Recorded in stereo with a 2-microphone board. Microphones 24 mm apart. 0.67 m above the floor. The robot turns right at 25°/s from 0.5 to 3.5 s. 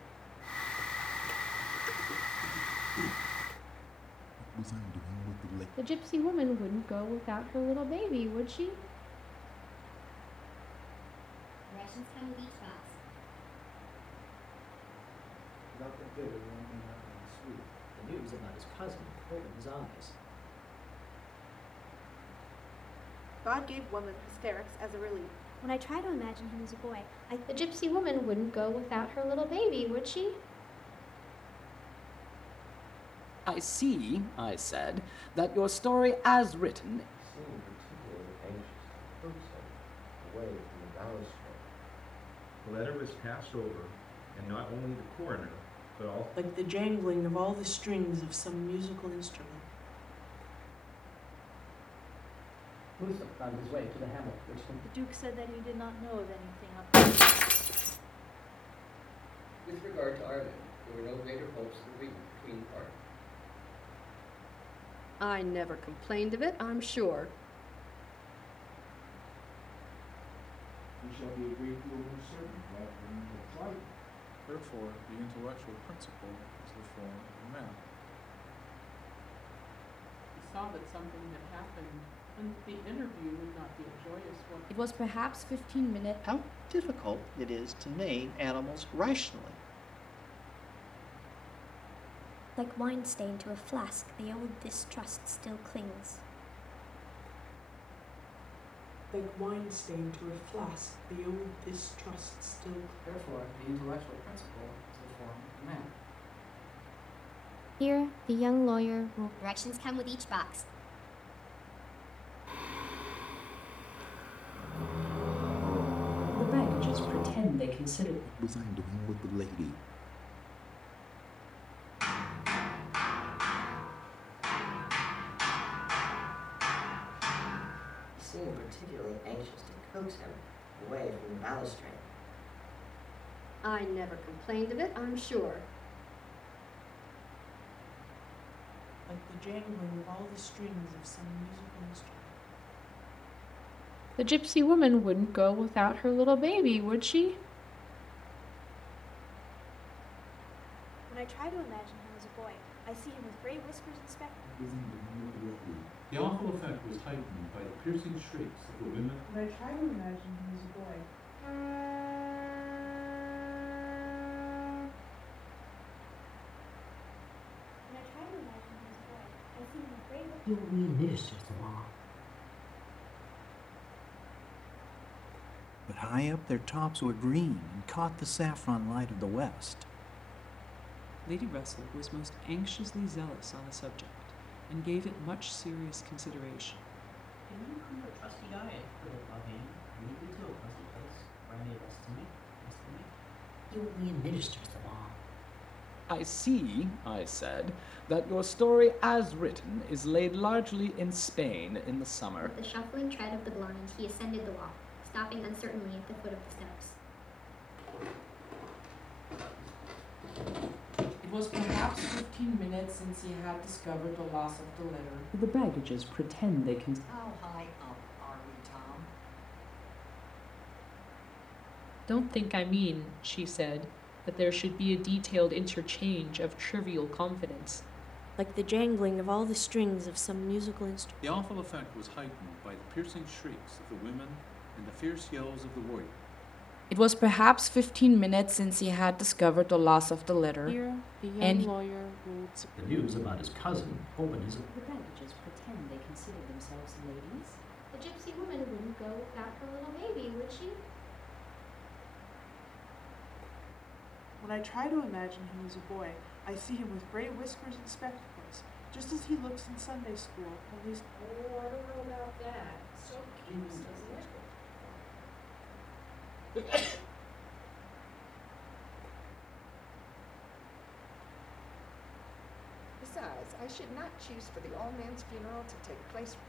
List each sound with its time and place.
4.4 s a man speaking: 5° right (ahead or behind), 0.7 m
5.8 s a woman speaking: 15° right (ahead or behind), 0.7 m
11.7 s a woman speaking: 65° left (ahead or behind), 8 m
15.7 s a man speaking: 65° left (ahead or behind), 9.5 m
18.0 s a man speaking: 15° left (ahead or behind), 5.5 m
23.4 s a woman speaking: 45° right (ahead or behind), 1.4 m
25.6 s a woman speaking: 15° left (ahead or behind), 0.9 m
27.5 s a woman speaking: 30° left (ahead or behind), 1.2 m
33.5 s a man speaking: 15° left (ahead or behind), 0.5 m
37.1 s a man speaking: 60° right (ahead or behind), 2.5 m
42.6 s a man speaking: 70° left (ahead or behind), 7 m
46.4 s a woman speaking: 25° right (ahead or behind), 2.5 m
53.0 s a man speaking: 20° right (ahead or behind), 2.5 m
54.8 s a woman speaking: 50° right (ahead or behind), 1.1 m
56.9 s breaking glass: 65° left (ahead or behind), 0.7 m
59.7 s a man speaking: 85° left, 8.5 m
65.2 s a woman speaking: 25° left (ahead or behind), 0.7 m
71.0 s a man speaking: 50° left (ahead or behind), 4.5 m
74.5 s a man speaking: 20° left (ahead or behind), 1.3 m
80.3 s a woman speaking: 10° right (ahead or behind), 2.0 m
84.7 s a woman speaking: 10° left (ahead or behind), 0.8 m
86.2 s a man speaking: 25° right (ahead or behind), 0.9 m
92.6 s a woman speaking: 30° right (ahead or behind), 0.9 m
99.1 s a woman speaking: 45° right (ahead or behind), 5 m
103.0 s a man speaking: 75° left (ahead or behind), 5.5 m
107.8 s a woman speaking: 15° right (ahead or behind), 0.5 m
109.4 s a woman speaking: 20° left (ahead or behind), 1.0 m
112.5 s singing: 70° right (ahead or behind), 2.5 m
116.3 s a woman speaking: 45° left (ahead or behind), 5.5 m
118.2 s a man speaking: 30° right (ahead or behind), 0.7 m
122.0 s hammering: 10° left (ahead or behind), 4.5 m
128.2 s a man speaking: 10° right (ahead or behind), 9 m
133.6 s a woman speaking: 60° left (ahead or behind), 2.0 m
139.1 s a woman speaking: 15° left (ahead or behind), 4 m
144.2 s a woman speaking: 25° right (ahead or behind), 0.7 m
151.1 s a woman speaking: 30° left (ahead or behind), 1.5 m
154.4 s a man speaking: 65° left (ahead or behind), 8.5 m
156.1 s a man speaking: 60° right (ahead or behind), 3 m
159.3 s a woman speaking: 75° left (ahead or behind), 4.5 m
161.4 s a flute: 55° left (ahead or behind), 3 m
167.9 s a woman speaking: 65° left (ahead or behind), 6 m
170.5 s a woman speaking: 55° left (ahead or behind), 2.0 m
175.9 s a man speaking: 5° right (ahead or behind), 0.5 m
181.3 s a woman speaking: 10° left (ahead or behind), 1.1 m
187.5 s a man speaking: 80° left, 7 m
193.7 s a woman speaking: 40° right (ahead or behind), 3.5 m
196.1 s a man speaking: 30° left (ahead or behind), 0.6 m
202.4 s a woman speaking: 60° left (ahead or behind), 3.5 m
207.8 s footsteps: 45° right (ahead or behind), 3 m; by 212.2 s 10° right (ahead or behind), 0.6 m
211.2 s a woman speaking: 50° left (ahead or behind), 4.5 m
215.3 s a woman speaking: 5° right (ahead or behind), 1.0 m
217.1 s a man speaking: 30° left (ahead or behind), 5 m
222.1 s a woman speaking: 20° left (ahead or behind), 1.0 m
228.4 s a woman speaking: 5° right (ahead or behind), 0.6 m
231.2 s a man speaking: 25° left (ahead or behind), 1.2 m
236.9 s a woman speaking: 30° left (ahead or behind), 0.6 m
240.7 s a woman speaking: 25° left (ahead or behind), 0.6 m
242.8 s a man speaking: 65° left (ahead or behind), 3 m
244.7 s a woman speaking: 5° left (ahead or behind), 8 m
247.9 s a woman speaking: 35° left (ahead or behind), 6.5 m
254.4 s a woman speaking: 45° left (ahead or behind), 1.6 m
261.1 s a woman speaking: 40° left (ahead or behind), 9 m
263.5 s a man speaking: 35° left (ahead or behind), 3.5 m
266.6 s a sneeze: 50° left (ahead or behind), 2.5 m
273.0 s a woman speaking: 30° left (ahead or behind), 1.8 m